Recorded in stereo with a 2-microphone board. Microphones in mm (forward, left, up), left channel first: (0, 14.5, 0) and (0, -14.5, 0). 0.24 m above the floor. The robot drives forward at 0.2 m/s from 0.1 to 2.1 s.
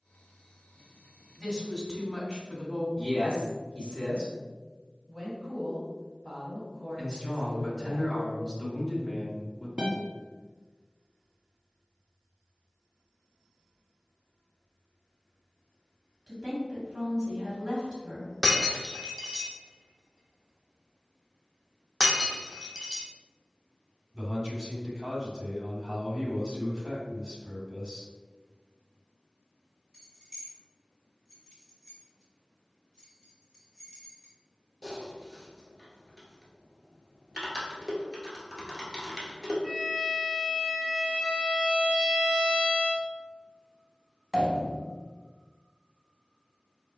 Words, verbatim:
This was too much for the bowl. Yes, he says. When cool, bottle, cork. In strong but tender arms, the wounded man would... To think that Phronsie had left her. The hunter seemed to cogitate on how he was to effect this purpose.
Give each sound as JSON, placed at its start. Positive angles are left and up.
{"t": 1.4, "sound": "a woman speaking", "side_deg": 20, "distance_m": 1.6}
{"t": 3.0, "sound": "a man speaking", "side_deg": 30, "distance_m": 2.0}
{"t": 5.1, "sound": "a woman speaking", "side_deg": -25, "distance_m": 1.5}
{"t": 7.0, "sound": "a man speaking", "side_deg": -5, "distance_m": 1.4}
{"t": 9.8, "sound": "a guitar", "side_deg": -40, "distance_m": 0.8}
{"t": 16.3, "sound": "a woman speaking", "side_deg": -30, "distance_m": 1.3}
{"t": 18.4, "sound": "breaking glass", "side_deg": -25, "distance_m": 0.7}
{"t": 24.1, "sound": "a man speaking", "side_deg": -30, "distance_m": 1.8}
{"t": 29.9, "sound": "keys jangling", "side_deg": 25, "distance_m": 1.4}
{"t": 34.8, "sound": "typing on a keyboard", "side_deg": -15, "distance_m": 1.1}
{"t": 39.6, "sound": "a violin", "side_deg": 20, "distance_m": 1.1}
{"t": 44.3, "sound": "a pop", "side_deg": -20, "distance_m": 0.6}